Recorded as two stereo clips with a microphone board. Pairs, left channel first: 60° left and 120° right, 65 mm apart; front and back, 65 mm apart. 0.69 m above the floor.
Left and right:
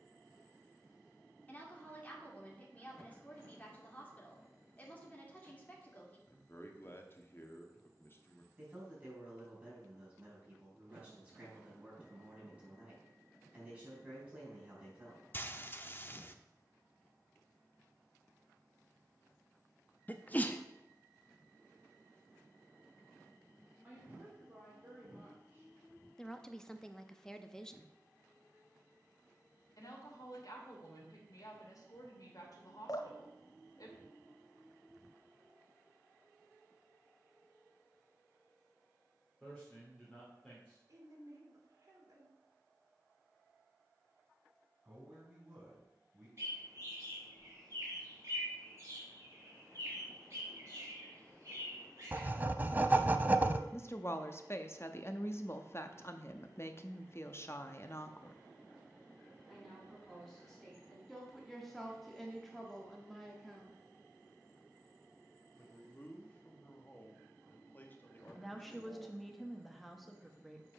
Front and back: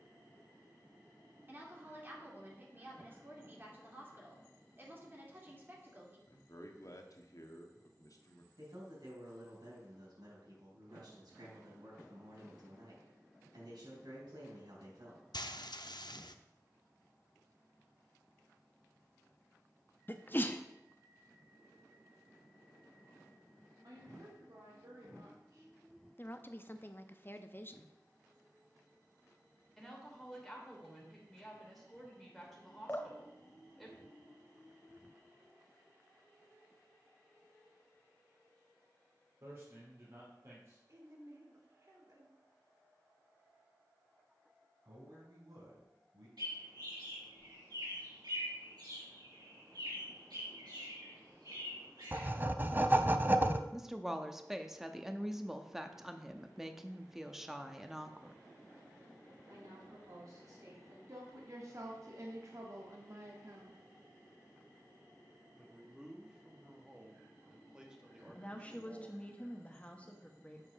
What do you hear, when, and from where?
1.5 s a woman speaking: 125° left, 2 m
6.3 s a man speaking: 15° left, 1.2 m
8.6 s a man speaking: 170° left, 4.5 m
15.3 s frying: straight ahead, 0.5 m
20.1 s a sneeze: 20° left, 0.5 m
23.8 s a woman speaking: 175° left, 2.5 m
26.2 s a woman speaking: 15° right, 0.5 m
29.8 s a woman speaking: 85° left, 2.5 m
32.9 s dripping: 55° left, 0.7 m
39.4 s a man speaking: 150° left, 2.5 m
40.9 s a woman speaking: 150° right, 2.5 m
44.8 s a man speaking: 150° left, 4.5 m
46.4 s a bird: 170° right, 4 m
52.1 s writing: 155° right, 0.6 m
53.7 s a woman speaking: 95° left, 0.7 m
59.5 s a woman speaking: 155° left, 3.5 m
61.1 s a woman speaking: 145° left, 1.1 m
65.6 s a man speaking: 105° left, 1.2 m
68.3 s a woman speaking: 25° right, 1.0 m